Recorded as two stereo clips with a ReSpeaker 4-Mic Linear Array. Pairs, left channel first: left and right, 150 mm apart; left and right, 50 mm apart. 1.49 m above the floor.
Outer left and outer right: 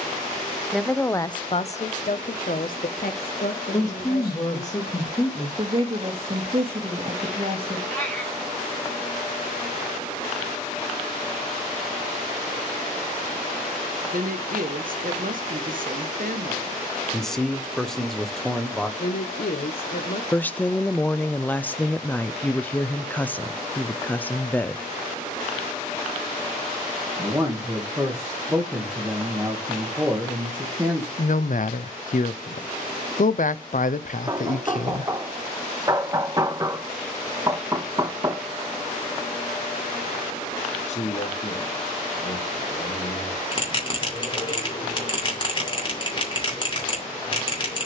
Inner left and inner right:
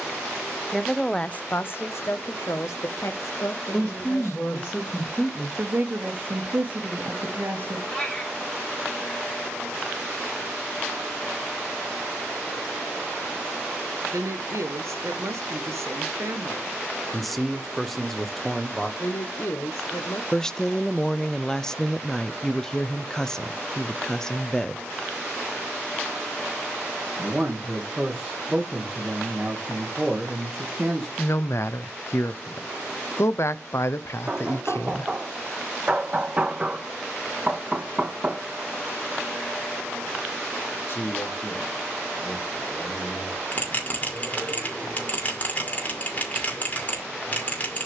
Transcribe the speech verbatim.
Nevertheless, fossils that controls the textbook. These words so completely, the rigorous simplicity of the classic. When it is, it must be the same family. Conceived persons with torn bodies. When it is, it must. First thing in the morning and last thing at night, you would hear him cussing. He would cuss in bed. The one who had first spoken to them now came forward and shook hands. No matter, fear of them. Go back by the path that you came. So you walked in. I follow.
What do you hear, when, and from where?
0.7 s a woman speaking: 5° right (ahead or behind), 0.6 m; by 4.7 s 85° left, 2.5 m
3.7 s a woman speaking: 25° left (ahead or behind), 1.6 m
5.6 s a woman speaking: 35° right (ahead or behind), 1.8 m
7.9 s a cat meowing: 10° left (ahead or behind), 4.5 m
14.1 s a woman speaking: 65° right (ahead or behind), 1.0 m
17.1 s a man speaking: 5° left (ahead or behind), 1.0 m
19.0 s a woman speaking: 80° left, 1.0 m
20.3 s a woman speaking: 10° left (ahead or behind), 0.5 m
27.2 s a man speaking: 15° right (ahead or behind), 1.9 m
31.2 s a man speaking: 60° left (ahead or behind), 0.6 m
34.3 s knocking: 25° right (ahead or behind), 0.7 m
40.9 s a man speaking: 50° left (ahead or behind), 2 m
43.5 s a bell: 35° left (ahead or behind), 2.5 m